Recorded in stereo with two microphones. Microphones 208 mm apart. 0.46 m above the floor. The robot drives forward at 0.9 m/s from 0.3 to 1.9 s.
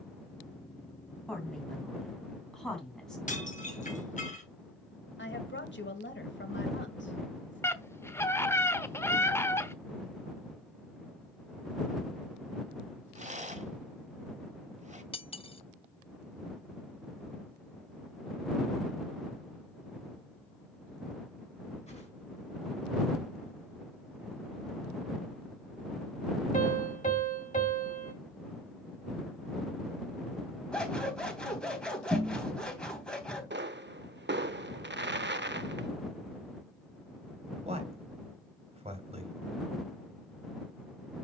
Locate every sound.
1.3 s a woman speaking: 5° left (ahead or behind), 3 m; by 3.2 s centre (ahead or behind), 3.5 m
3.3 s dishes clattering: 40° left (ahead or behind), 1.8 m
5.2 s a woman speaking: 65° left (ahead or behind), 2.0 m
7.6 s a scream: 10° left (ahead or behind), 1.0 m
13.2 s a rattle: 35° right (ahead or behind), 1.2 m
15.1 s cutlery clinking: 25° left (ahead or behind), 0.6 m
21.9 s a whoosh: 35° left (ahead or behind), 3 m
26.5 s a piano: 40° left (ahead or behind), 3 m
30.7 s scissors: 5° left (ahead or behind), 3 m
33.5 s a pop: 60° right (ahead or behind), 0.7 m
37.6 s a man speaking: 30° right (ahead or behind), 2 m